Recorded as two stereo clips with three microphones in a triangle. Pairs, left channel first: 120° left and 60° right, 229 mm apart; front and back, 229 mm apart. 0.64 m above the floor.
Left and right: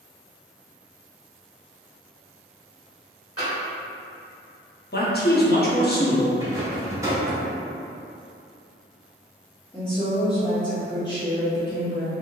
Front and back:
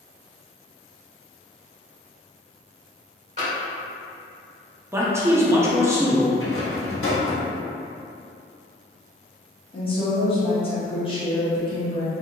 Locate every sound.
3.4 s tapping: 125° left, 1.7 m
4.9 s a man speaking: 105° left, 0.7 m
6.4 s a rattle: 15° left, 0.9 m
9.7 s a woman speaking: 60° left, 1.2 m